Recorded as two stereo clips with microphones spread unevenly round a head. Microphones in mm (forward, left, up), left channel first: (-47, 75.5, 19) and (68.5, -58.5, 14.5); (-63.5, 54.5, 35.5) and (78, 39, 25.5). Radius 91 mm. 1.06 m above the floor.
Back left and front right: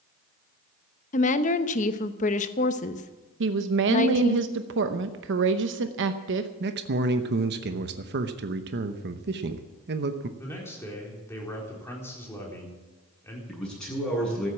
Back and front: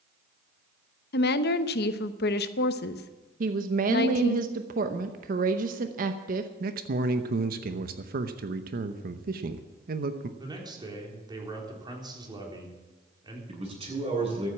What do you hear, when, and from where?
1.1 s a woman speaking: straight behind, 0.9 m
3.4 s a woman speaking: 40° right, 0.8 m
6.6 s a man speaking: 25° right, 0.9 m
10.4 s a man speaking: 55° left, 4 m
13.5 s a man speaking: 45° left, 9.5 m